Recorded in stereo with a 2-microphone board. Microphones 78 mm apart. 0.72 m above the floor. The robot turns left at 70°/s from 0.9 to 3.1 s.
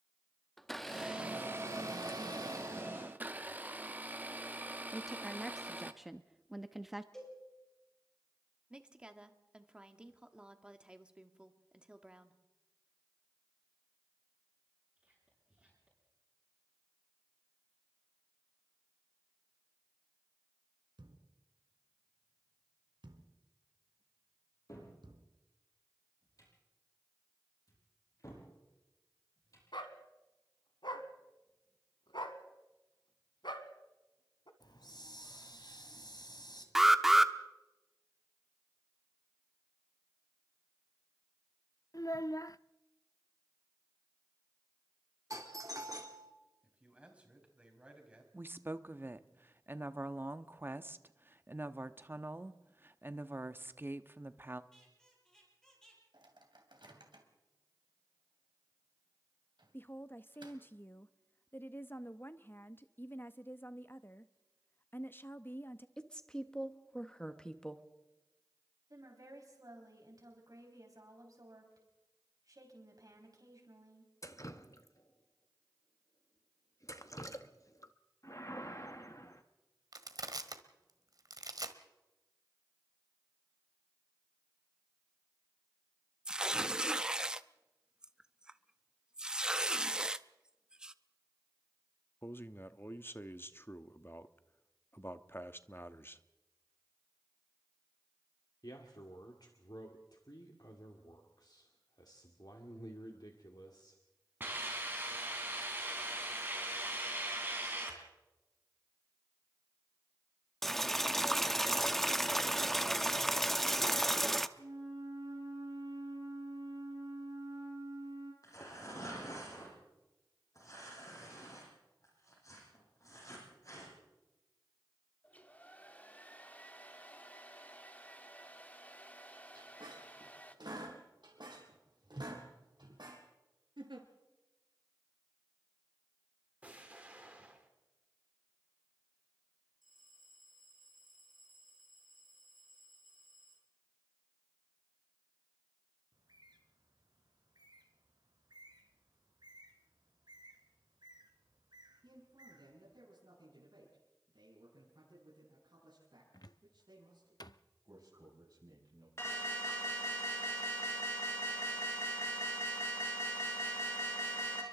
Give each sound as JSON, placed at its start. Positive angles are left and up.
{"t": 0.6, "sound": "a blender", "azimuth_deg": 5, "distance_m": 1.0}
{"t": 4.9, "sound": "a woman speaking", "side_deg": -5, "distance_m": 0.7}
{"t": 7.1, "sound": "a cowbell", "side_deg": 10, "distance_m": 6.0}
{"t": 8.7, "sound": "a woman speaking", "side_deg": -10, "distance_m": 1.5}
{"t": 15.0, "sound": "whispering", "side_deg": -15, "distance_m": 7.5}
{"t": 21.0, "sound": "a thud", "side_deg": -75, "distance_m": 2.0}
{"t": 24.7, "sound": "a cupboard door", "side_deg": 45, "distance_m": 7.5}
{"t": 29.7, "sound": "a dog barking", "side_deg": 75, "distance_m": 1.6}
{"t": 34.6, "sound": "a hiss", "side_deg": 60, "distance_m": 2.0}
{"t": 36.8, "sound": "an alarm", "side_deg": -5, "distance_m": 0.8}
{"t": 41.9, "sound": "a child speaking", "side_deg": 50, "distance_m": 0.5}
{"t": 45.3, "sound": "a doorbell", "side_deg": -50, "distance_m": 2.5}
{"t": 46.6, "sound": "a man speaking", "side_deg": -15, "distance_m": 4.5}
{"t": 48.3, "sound": "a woman speaking", "side_deg": -25, "distance_m": 0.9}
{"t": 54.7, "sound": "a squeak", "side_deg": 5, "distance_m": 9.0}
{"t": 56.1, "sound": "a microwave", "side_deg": -85, "distance_m": 3.0}
{"t": 59.7, "sound": "a woman speaking", "side_deg": 25, "distance_m": 0.7}
{"t": 66.0, "sound": "a woman speaking", "side_deg": 10, "distance_m": 1.1}
{"t": 68.9, "sound": "a woman speaking", "side_deg": -50, "distance_m": 5.0}
{"t": 74.2, "sound": "dripping", "side_deg": 45, "distance_m": 1.0}
{"t": 78.2, "sound": "a whoosh", "side_deg": 40, "distance_m": 1.3}
{"t": 79.9, "sound": "crushing", "side_deg": -55, "distance_m": 1.4}
{"t": 86.2, "sound": "tearing paper", "side_deg": -10, "distance_m": 0.5}
{"t": 92.2, "sound": "a man speaking", "side_deg": 30, "distance_m": 0.9}
{"t": 98.6, "sound": "a man speaking", "side_deg": 55, "distance_m": 2.0}
{"t": 104.4, "sound": "a hiss", "side_deg": -25, "distance_m": 4.0}
{"t": 110.6, "sound": "boiling", "side_deg": 0, "distance_m": 0.7}
{"t": 114.6, "sound": "a flute", "side_deg": -65, "distance_m": 7.0}
{"t": 118.4, "sound": "tearing paper", "side_deg": 45, "distance_m": 7.5}
{"t": 125.2, "sound": "a hair dryer", "side_deg": 20, "distance_m": 1.4}
{"t": 129.6, "sound": "a squeak", "side_deg": -70, "distance_m": 5.0}
{"t": 133.8, "sound": "a giggle", "side_deg": -80, "distance_m": 2.5}
{"t": 136.6, "sound": "an explosion", "side_deg": -20, "distance_m": 2.5}
{"t": 139.8, "sound": "a bell", "side_deg": 5, "distance_m": 8.0}
{"t": 146.1, "sound": "a bird", "side_deg": -65, "distance_m": 2.5}
{"t": 152.0, "sound": "a man speaking", "side_deg": -70, "distance_m": 8.0}
{"t": 156.3, "sound": "a cupboard door", "side_deg": 60, "distance_m": 0.6}
{"t": 157.8, "sound": "a man speaking", "side_deg": -55, "distance_m": 6.0}
{"t": 159.2, "sound": "an alarm", "side_deg": 35, "distance_m": 4.5}